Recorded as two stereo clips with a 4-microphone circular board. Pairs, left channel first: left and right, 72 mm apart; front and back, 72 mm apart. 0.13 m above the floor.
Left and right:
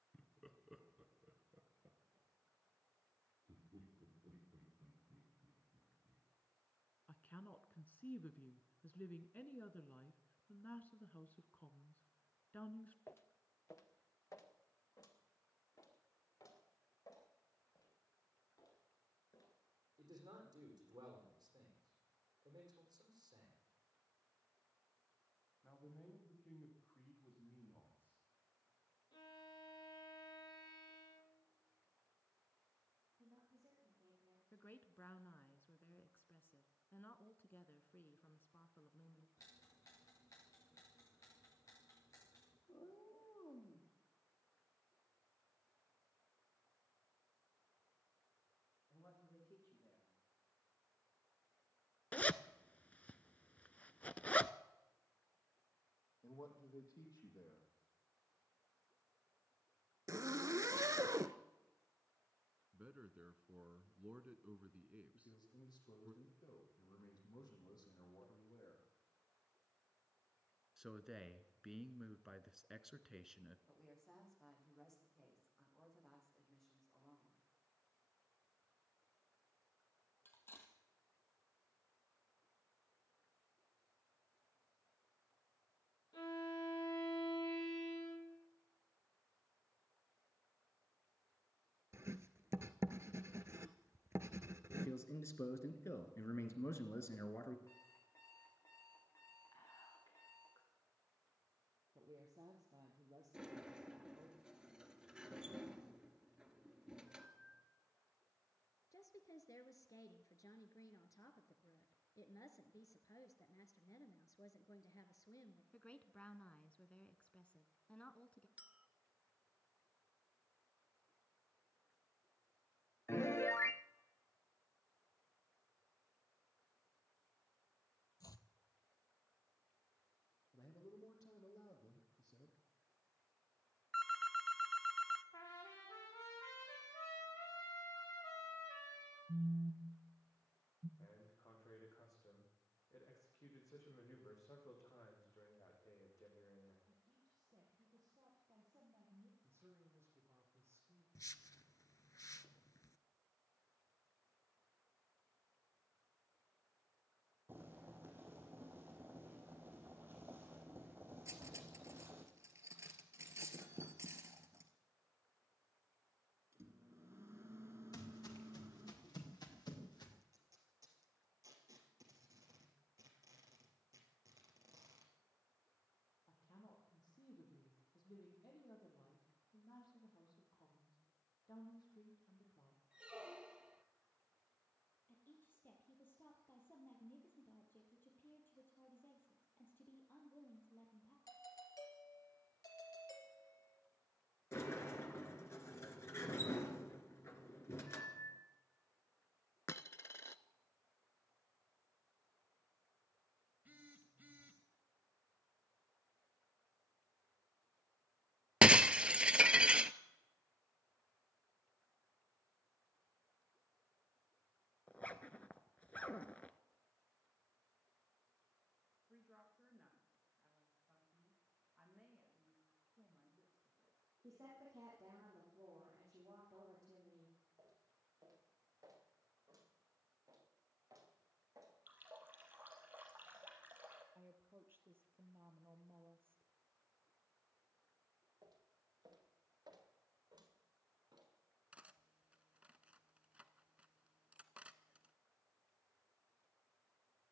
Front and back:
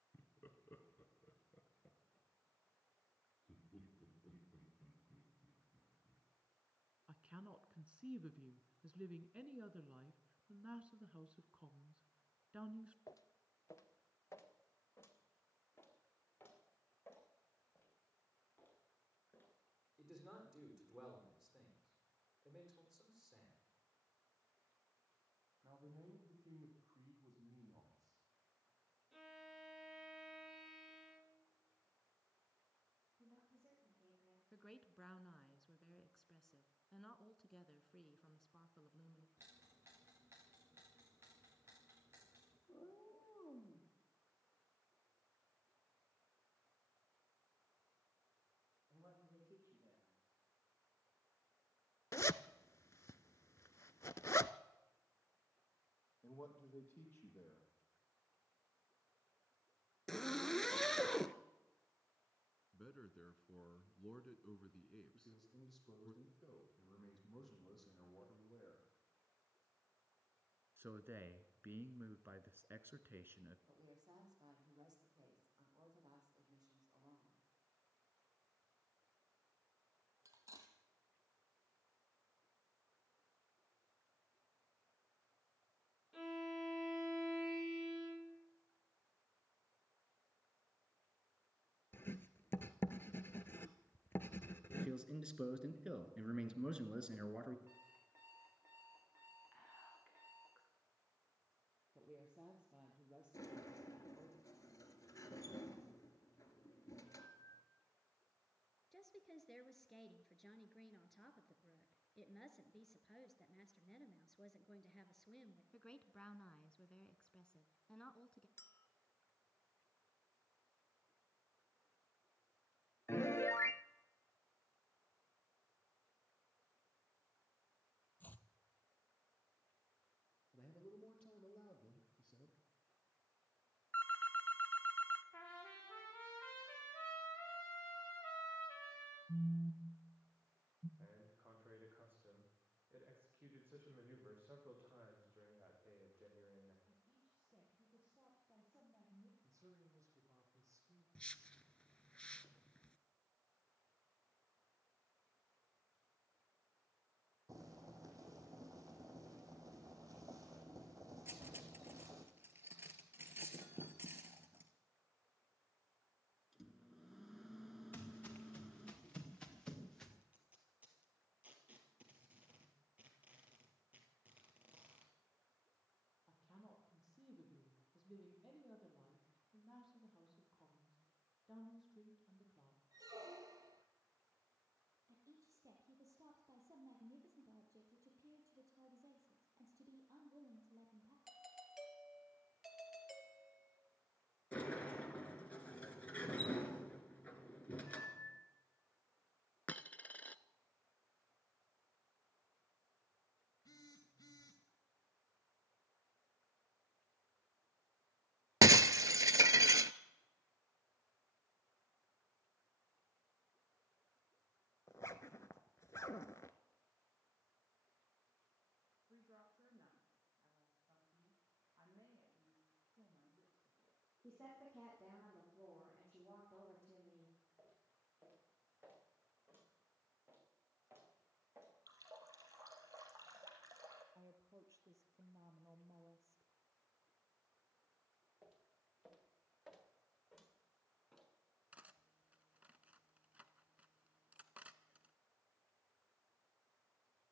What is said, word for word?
I cannot conceive of you as living any other life than that of the House of Commons, Downing Street. It does not do to dwell on these things. It makes one so sad. Now the name of the King of Crete was Minos. Her great brown eyes were very expressive, and not altogether free from the sparkle of lumen. Oh. And what did they teach you there? And what do they teach you there? Better, therefore, lord it over the apes. He feels indisposed and filled, and remains motionless in her watery lair. So they, being moved by this exhortation of... But we are satisfied to rest the case on orthodox admissions alone. Feels indisposed and ill, and remains motionless in her watery... But we are satisfied to rest the case on... Just because there was skating for Johnny Green on top of the brook, it mustn't be supposed that Master Meadowmouse wasn't going to have a swim with... Her great brown eyes were very expressive, and not altogether... They have a little more time allowed them, he said. And, contrary to custom, it executed such a maneuver several times during that day of January ninth. With each step, he was stopped by some magnificent... Concerning Mister Pompey's scheme... living any other life than that of the House of Commons, Downing Street and the club. At each step he was stopped by some magnificent object which appeared to retard his exit, and to be unwilling to let him pass. Three drops are enough, I may at least kill my wits with it. He set the cat down on the floor, and she walked over to me. I approached this phenomenal mollusk.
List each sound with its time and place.
0.1 s laughter: 30° left, 1.9 m; by 6.2 s 90° right, 7 m
7.1 s a woman speaking: 125° left, 1.2 m
13.1 s footsteps: 30° left, 1.3 m; by 19.5 s 60° left, 10 m
20.0 s a man speaking: 100° right, 8 m
25.6 s a man speaking: 150° left, 7 m
29.1 s a violin: 95° left, 2.5 m
33.2 s a woman speaking: 130° right, 7 m
34.5 s a woman speaking: 80° left, 1.3 m
39.4 s ticking: 130° left, 9 m
42.7 s a cat meowing: 60° left, 4.5 m
48.9 s a man speaking: 130° left, 9.5 m
52.1 s a zipper: 25° left, 0.5 m
56.2 s a man speaking: 60° left, 4.5 m
60.1 s a zipper: 80° right, 0.8 m
62.7 s a man speaking: 60° right, 1.3 m
65.1 s a man speaking: 85° left, 5.5 m
70.8 s a man speaking: 170° right, 1.2 m
73.7 s a woman speaking: 175° left, 6.5 m
80.2 s cutlery clinking: 145° left, 2.5 m
86.1 s a violin: 95° left, 5 m
91.9 s writing: 50° right, 0.9 m
94.8 s a man speaking: 110° left, 2.0 m
97.7 s an alarm clock: 130° left, 9 m
99.5 s whispering: 90° left, 7.5 m
102.0 s a woman speaking: 110° right, 2.5 m
103.3 s a sliding door: 15° right, 2 m
108.9 s a woman speaking: 85° left, 2 m
115.7 s a woman speaking: 55° left, 1.1 m
118.6 s a clink: 30° right, 1.1 m
123.1 s a piano: 45° left, 0.6 m
128.2 s chopping: 65° left, 0.7 m
130.5 s a man speaking: 70° left, 3.5 m
133.9 s a phone ringing: 10° left, 0.9 m
135.3 s a trumpet: 65° left, 7.5 m
139.3 s a phone buzzing: 100° right, 1.1 m
141.0 s a man speaking: 120° left, 8 m
146.9 s a woman speaking: 110° right, 5.5 m
149.4 s a man speaking: 145° right, 6.5 m
151.2 s a whoosh: 70° left, 0.7 m
157.5 s boiling: 150° right, 3.5 m
161.2 s cutlery clinking: 130° right, 1.7 m
166.5 s a microwave: 95° right, 1.5 m
167.9 s footsteps: 65° left, 4.5 m; by 170.1 s 80° left, 4.5 m
170.2 s tape being pulled: 115° right, 3.5 m
176.3 s a woman speaking: 100° left, 6 m
182.9 s a squeak: 165° right, 1.6 m
185.1 s a woman speaking: 150° left, 4 m
191.3 s a doorbell: 100° left, 3.5 m
194.5 s a sliding door: 60° left, 2.5 m
199.7 s a dropped coin: 60° left, 0.6 m
203.7 s a phone buzzing: 25° right, 2 m
208.6 s breaking glass: 160° right, 0.6 m
214.9 s a zipper: 25° left, 0.9 m
219.1 s a woman speaking: 175° right, 9 m
224.2 s a woman speaking: 130° right, 7.5 m
227.6 s footsteps: 120° right, 9.5 m; by 231.7 s 130° right, 7 m
231.9 s a running tap: 150° right, 3 m
234.2 s a woman speaking: 145° right, 2.5 m
238.4 s footsteps: 105° right, 5 m; by 241.3 s 85° right, 6 m
241.7 s cutlery clinking: 140° right, 0.9 m